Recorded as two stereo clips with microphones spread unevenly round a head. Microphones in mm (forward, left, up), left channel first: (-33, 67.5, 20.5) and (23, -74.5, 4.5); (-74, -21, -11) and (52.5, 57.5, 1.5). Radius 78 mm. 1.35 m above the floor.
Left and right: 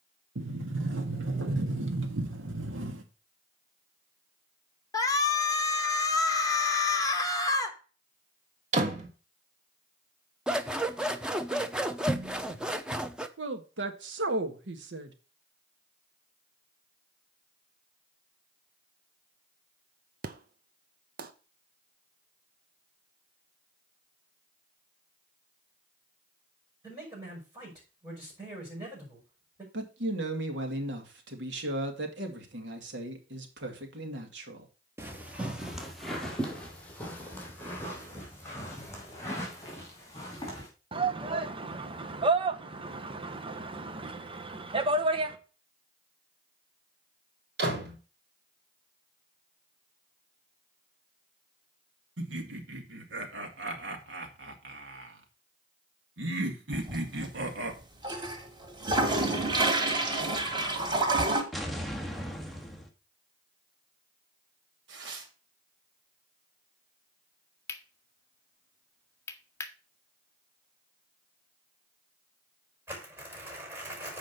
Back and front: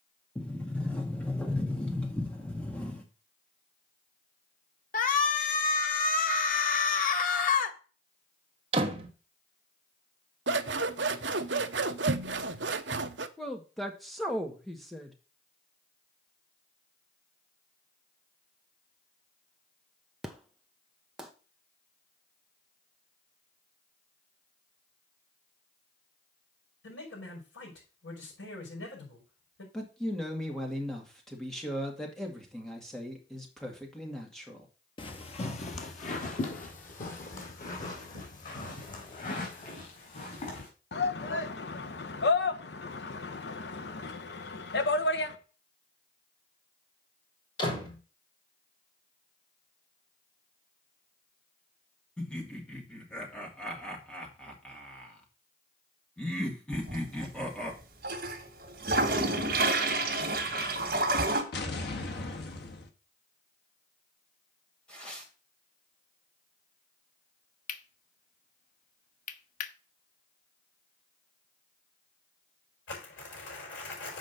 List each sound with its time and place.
0.3 s a sliding door: 65° right, 1.6 m
4.9 s a shout: straight behind, 1.6 m
8.7 s a door slam: 20° right, 1.2 m
10.5 s scissors: 15° left, 0.8 m
13.4 s a woman speaking: 60° right, 1.6 m
20.2 s an explosion: 60° right, 1.0 m
26.8 s a man speaking: 140° right, 6 m
29.7 s a man speaking: 60° right, 2.5 m
35.0 s footsteps: 140° right, 1.4 m; by 40.7 s straight behind, 5.5 m
40.9 s a shout: 125° right, 1.2 m
47.6 s a door slam: 85° right, 4 m
52.2 s laughter: 65° right, 2.5 m
56.7 s a toilet flushing: 5° right, 1.9 m
61.5 s an explosion: 160° right, 1.6 m
64.9 s tearing paper: 60° right, 2 m
67.7 s cutlery clinking: straight behind, 1.1 m
72.9 s crumpling: 145° right, 6.5 m